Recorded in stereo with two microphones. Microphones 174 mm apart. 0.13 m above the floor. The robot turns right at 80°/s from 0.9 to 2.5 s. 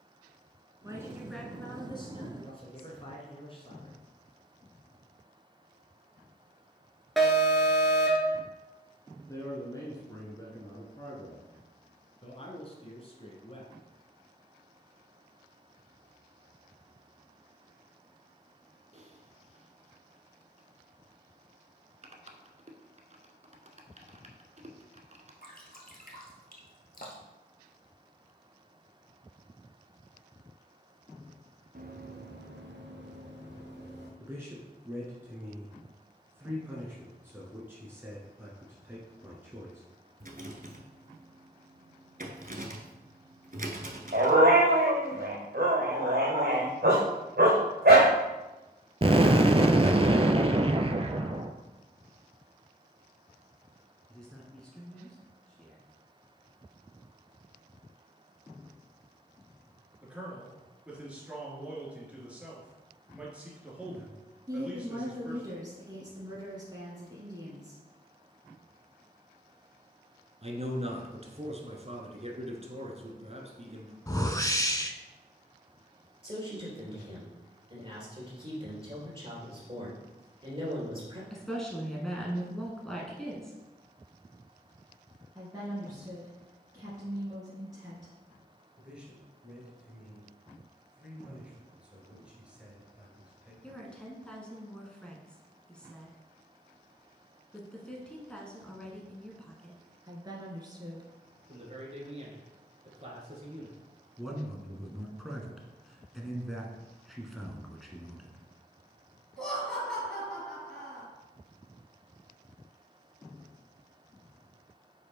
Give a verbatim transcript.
Why did your grandpa this now? Number five, English song. They are the mainspring of economic progress. So I will steer straight west. The bishop read to me three punishments, of which he said I could take my choice. Is this not Eastern news? Yeah. The colonel, with his strong loyalty to the South, might seek to hold him. He had been one of the leaders against the murderous bands of Indians. I know not, but to force my father to get rid of Taurus would perhaps be impossible. So she took them to him, and asked him to keep them till her child was born, and no one was present. Especially a man with luck like his. I then understood Captain Nemo's intent. The bishop read to me three punishments, of which he said I could take. Here are ten thousand more francs, he said. With the fifteen thousand already in your pocket, I then understood. From the very day we entered, the class as a unit. One bundle was marked private, and in that she found what she wanted.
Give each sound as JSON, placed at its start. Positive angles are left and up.
{"t": 0.8, "sound": "a woman speaking", "azimuth_deg": -35, "distance_m": 1.4}
{"t": 2.4, "sound": "a man speaking", "side_deg": 30, "distance_m": 1.9}
{"t": 7.2, "sound": "an alarm", "side_deg": 0, "distance_m": 1.2}
{"t": 9.3, "sound": "a man speaking", "side_deg": 20, "distance_m": 1.3}
{"t": 12.2, "sound": "a man speaking", "side_deg": 35, "distance_m": 1.3}
{"t": 18.9, "sound": "typing on a keyboard", "side_deg": -45, "distance_m": 0.8}
{"t": 25.4, "sound": "dripping", "side_deg": 55, "distance_m": 1.4}
{"t": 31.8, "sound": "running footsteps", "side_deg": -55, "distance_m": 0.9}
{"t": 34.2, "sound": "a man speaking", "side_deg": -15, "distance_m": 1.3}
{"t": 40.2, "sound": "a rattle", "side_deg": -55, "distance_m": 1.0}
{"t": 44.1, "sound": "a dog barking", "side_deg": -65, "distance_m": 3.0}
{"t": 49.0, "sound": "an explosion", "side_deg": -35, "distance_m": 0.5}
{"t": 54.1, "sound": "a man speaking", "side_deg": 5, "distance_m": 1.2}
{"t": 60.0, "sound": "a man speaking", "side_deg": -5, "distance_m": 2.0}
{"t": 64.5, "sound": "a woman speaking", "side_deg": -20, "distance_m": 1.4}
{"t": 70.4, "sound": "a man speaking", "side_deg": -40, "distance_m": 1.4}
{"t": 74.1, "sound": "a whoosh", "side_deg": 20, "distance_m": 0.6}
{"t": 76.2, "sound": "a man speaking", "side_deg": -30, "distance_m": 3.0}
{"t": 81.3, "sound": "a woman speaking", "side_deg": 0, "distance_m": 1.1}
{"t": 85.3, "sound": "a woman speaking", "side_deg": -20, "distance_m": 1.9}
{"t": 88.8, "sound": "a man speaking", "side_deg": -5, "distance_m": 2.5}
{"t": 93.6, "sound": "a woman speaking", "side_deg": 5, "distance_m": 1.2}
{"t": 100.1, "sound": "a woman speaking", "side_deg": -25, "distance_m": 1.5}
{"t": 101.5, "sound": "a man speaking", "side_deg": -40, "distance_m": 1.8}
{"t": 104.2, "sound": "a man speaking", "side_deg": 0, "distance_m": 1.3}
{"t": 109.4, "sound": "laughter", "side_deg": 5, "distance_m": 2.5}